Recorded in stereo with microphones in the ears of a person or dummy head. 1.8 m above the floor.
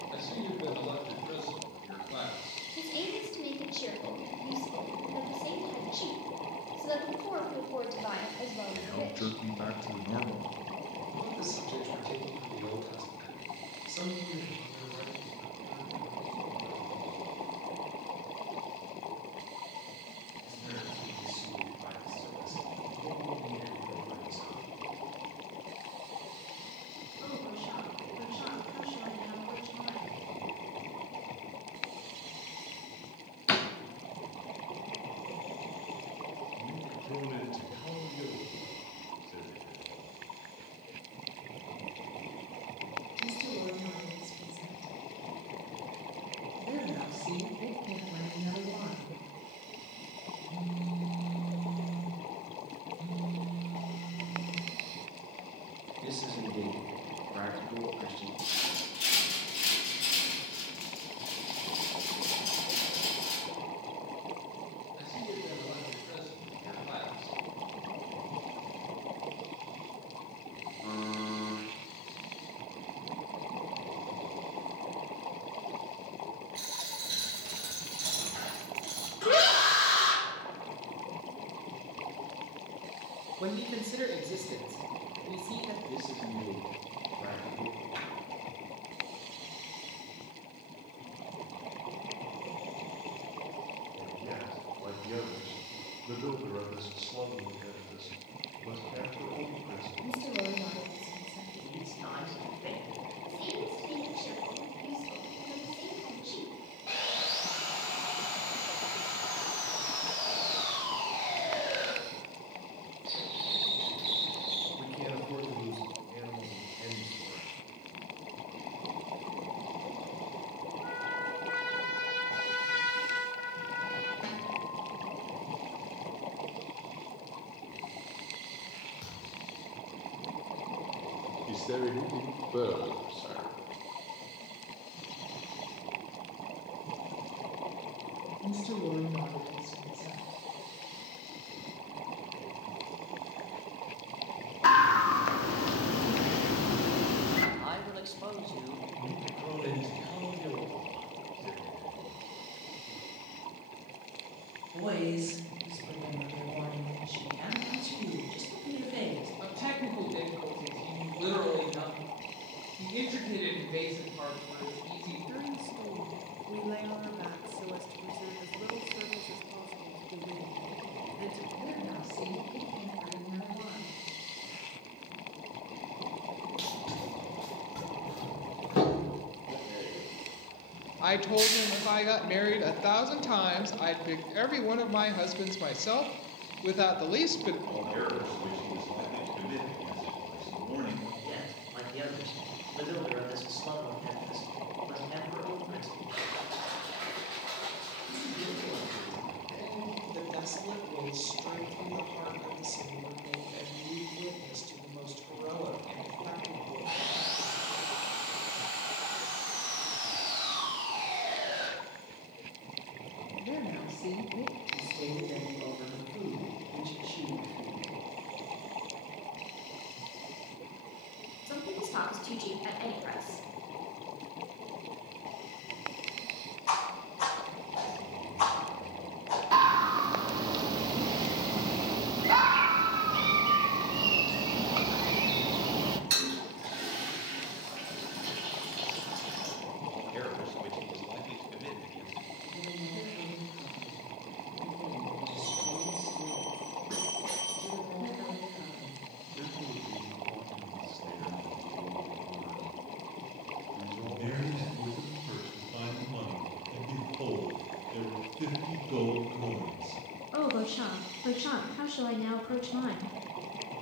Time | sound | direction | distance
0.1 | a man speaking | 20° left (ahead or behind) | 1.7 m
2.8 | a woman speaking | 20° left (ahead or behind) | 1.7 m
8.7 | a man speaking | 60° left (ahead or behind) | 0.6 m
11.1 | a man speaking | 70° right (ahead or behind) | 3.5 m
14.6 | a man speaking | 60° right (ahead or behind) | 3.5 m
20.4 | a man speaking | 55° right (ahead or behind) | 3 m
27.2 | a woman speaking | 45° left (ahead or behind) | 3 m
33.5 | a door slam | 10° left (ahead or behind) | 0.6 m
36.6 | a man speaking | 50° left (ahead or behind) | 1.5 m
43.2 | a woman speaking | 75° right (ahead or behind) | 1.4 m
46.6 | a woman speaking | 55° right (ahead or behind) | 0.9 m
50.5 | a phone buzzing | 25° right (ahead or behind) | 0.7 m
56.0 | a man speaking | 35° right (ahead or behind) | 1.3 m
58.4 | a rattle | 65° left (ahead or behind) | 3.5 m
65.0 | a man speaking | 35° left (ahead or behind) | 1.8 m
70.8 | typing on a keyboard | 30° left (ahead or behind) | 1.8 m
76.5 | a dropped coin | 60° right (ahead or behind) | 3.5 m
79.2 | a scream | 80° left | 4 m
83.4 | a man speaking | 30° right (ahead or behind) | 0.8 m
85.9 | a man speaking | 20° left (ahead or behind) | 1.4 m
87.9 | a clap | 45° right (ahead or behind) | 4.5 m
94.0 | a man speaking | 30° right (ahead or behind) | 1.0 m
100.0 | a woman speaking | 10° left (ahead or behind) | 2.0 m
101.5 | a man speaking | 10° right (ahead or behind) | 1.8 m
103.2 | a woman speaking | 15° left (ahead or behind) | 3.5 m
106.9 | sawing | 10° left (ahead or behind) | 3 m
113.0 | cutlery clinking | 45° right (ahead or behind) | 4 m
114.8 | a man speaking | 20° right (ahead or behind) | 0.9 m
120.8 | a trumpet | 75° left (ahead or behind) | 4 m
124.2 | a guitar | 60° left (ahead or behind) | 2.5 m
129.0 | a thud | 25° left (ahead or behind) | 1.5 m
131.5 | a man speaking | 5° right (ahead or behind) | 0.6 m
138.4 | a woman speaking | 25° left (ahead or behind) | 0.7 m
144.6 | a scream | 85° left | 1.1 m
147.6 | a man speaking | 25° right (ahead or behind) | 1.1 m
149.0 | a man speaking | 5° left (ahead or behind) | 2 m
154.7 | a woman speaking | 65° right (ahead or behind) | 3 m
159.4 | a woman speaking | 25° right (ahead or behind) | 1.9 m
165.3 | a woman speaking | 35° right (ahead or behind) | 0.6 m
171.5 | a woman speaking | 10° left (ahead or behind) | 2.5 m
176.6 | tape being pulled | centre (ahead or behind) | 2.5 m
178.1 | a doorbell | 85° left | 2.5 m
179.5 | a rattle | 40° right (ahead or behind) | 4 m
181.0 | a woman speaking | 55° left (ahead or behind) | 0.6 m
187.7 | a man speaking | 50° right (ahead or behind) | 2 m
191.0 | a man speaking | 30° right (ahead or behind) | 4.5 m
196.1 | a splash | 20° right (ahead or behind) | 1.4 m
198.1 | a man speaking | 75° left (ahead or behind) | 3.5 m
200.1 | a woman speaking | 45° right (ahead or behind) | 1.3 m
206.8 | sawing | 30° right (ahead or behind) | 1.8 m
213.4 | a woman speaking | 50° left (ahead or behind) | 0.5 m
214.7 | a woman speaking | 65° right (ahead or behind) | 2.5 m
221.5 | a woman speaking | 50° left (ahead or behind) | 1.1 m
226.7 | a whoosh | 35° left (ahead or behind) | 1.1 m
229.5 | a scream | 30° right (ahead or behind) | 0.6 m
236.1 | a toilet flushing | 50° right (ahead or behind) | 2.5 m
239.9 | a man speaking | 5° right (ahead or behind) | 1.4 m
242.4 | a woman speaking | 40° right (ahead or behind) | 4.5 m
245.4 | a bell | 25° right (ahead or behind) | 3 m
247.6 | a woman speaking | 40° left (ahead or behind) | 3 m
249.4 | a man speaking | 30° right (ahead or behind) | 1.1 m
254.0 | a man speaking | 45° right (ahead or behind) | 1.1 m
260.3 | a woman speaking | 80° left | 0.7 m